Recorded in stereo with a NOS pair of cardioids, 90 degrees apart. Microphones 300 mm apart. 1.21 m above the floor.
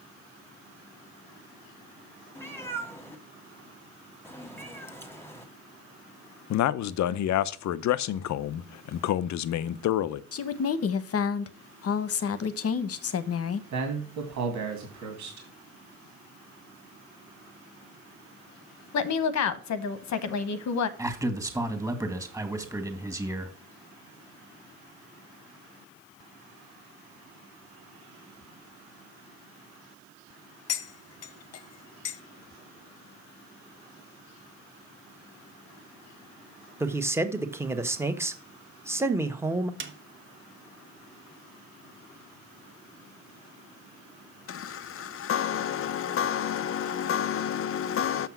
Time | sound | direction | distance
2.4 | a cat meowing | 10° left | 1.4 m
6.5 | a man speaking | 65° left | 0.6 m
10.3 | a woman speaking | 50° left | 1.0 m
13.7 | a man speaking | 65° right | 2.5 m
18.9 | a woman speaking | 65° left | 1.1 m
21.0 | a man speaking | 10° right | 2 m
30.7 | cutlery clinking | 60° left | 0.8 m
36.8 | a man speaking | 10° right | 1.3 m
39.8 | a snare drum | 40° right | 1.4 m
44.5 | a chime | 50° left | 0.6 m